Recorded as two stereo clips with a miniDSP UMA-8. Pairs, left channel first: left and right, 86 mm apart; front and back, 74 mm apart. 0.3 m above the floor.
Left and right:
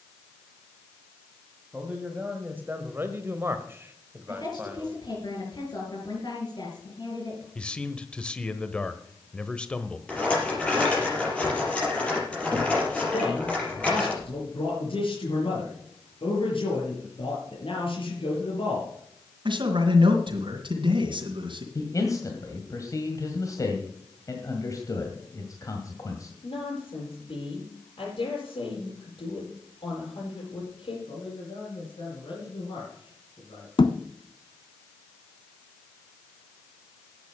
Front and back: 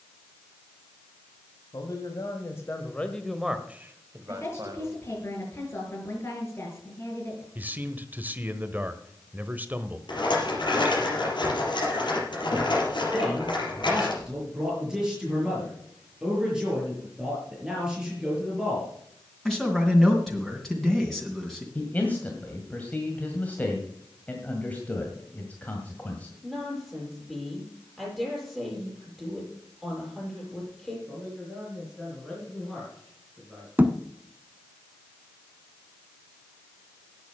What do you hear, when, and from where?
1.7 s a man speaking: 15° right, 1.9 m; by 5.0 s 160° right, 2.0 m
4.3 s a woman speaking: 55° left, 6 m
7.5 s a man speaking: 150° left, 1.0 m
10.1 s a rattle: 15° left, 4.5 m
13.1 s a man speaking: 100° left, 5.5 m
19.4 s a man speaking: 85° right, 2 m
21.8 s a man speaking: 60° left, 1.8 m
26.4 s a woman speaking: 85° left, 8 m
31.1 s a man speaking: 85° left, 4.5 m
33.8 s a thud: 115° left, 0.8 m